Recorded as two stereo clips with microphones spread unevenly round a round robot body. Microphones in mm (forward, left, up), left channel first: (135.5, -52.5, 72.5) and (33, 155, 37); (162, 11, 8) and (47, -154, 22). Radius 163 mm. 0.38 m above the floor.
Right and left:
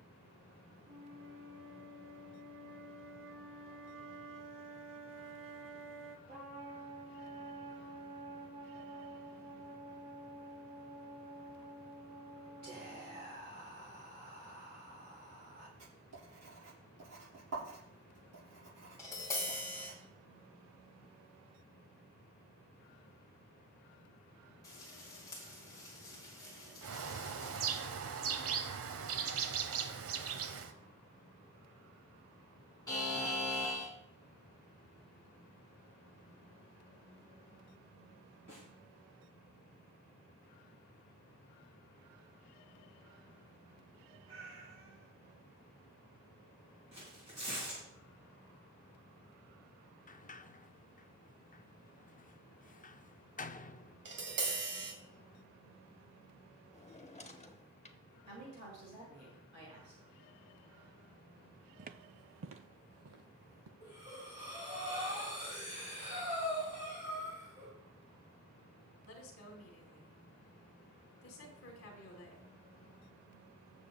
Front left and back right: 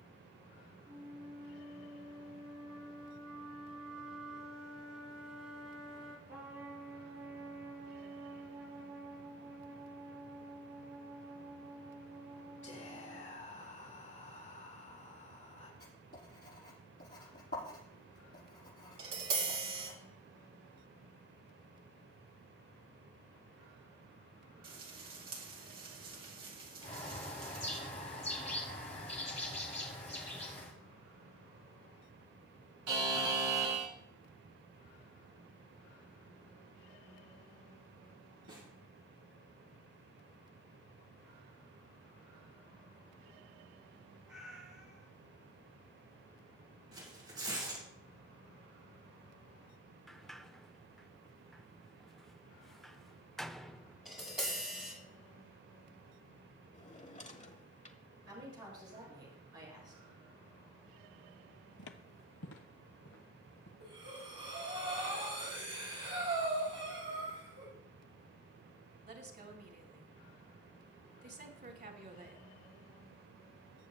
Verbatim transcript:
How many times does that make? I asked. Let us go immediately. They sent for a cabriolet.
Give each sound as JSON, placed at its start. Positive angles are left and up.
{"t": 0.9, "sound": "a flute", "azimuth_deg": 165, "distance_m": 0.8}
{"t": 6.3, "sound": "a trumpet", "azimuth_deg": 175, "distance_m": 1.9}
{"t": 12.6, "sound": "whispering", "azimuth_deg": 75, "distance_m": 3.0}
{"t": 15.8, "sound": "writing", "azimuth_deg": 115, "distance_m": 6.0}
{"t": 19.0, "sound": "tapping", "azimuth_deg": -145, "distance_m": 2.5}
{"t": 24.6, "sound": "frying", "azimuth_deg": -145, "distance_m": 2.0}
{"t": 26.8, "sound": "a bird", "azimuth_deg": 120, "distance_m": 1.0}
{"t": 32.9, "sound": "a buzzer", "azimuth_deg": -145, "distance_m": 1.3}
{"t": 38.5, "sound": "a snare drum", "azimuth_deg": -175, "distance_m": 4.5}
{"t": 44.3, "sound": "a cat meowing", "azimuth_deg": 150, "distance_m": 3.5}
{"t": 46.9, "sound": "tearing paper", "azimuth_deg": -175, "distance_m": 3.5}
{"t": 50.1, "sound": "a sliding door", "azimuth_deg": -25, "distance_m": 0.6}
{"t": 54.0, "sound": "tapping", "azimuth_deg": 145, "distance_m": 2.5}
{"t": 56.7, "sound": "a drawer", "azimuth_deg": 0, "distance_m": 1.3}
{"t": 58.3, "sound": "a woman speaking", "azimuth_deg": 180, "distance_m": 4.5}
{"t": 61.8, "sound": "footsteps", "azimuth_deg": 55, "distance_m": 0.6}
{"t": 63.8, "sound": "breathing", "azimuth_deg": -175, "distance_m": 6.0}
{"t": 69.0, "sound": "a woman speaking", "azimuth_deg": -95, "distance_m": 2.5}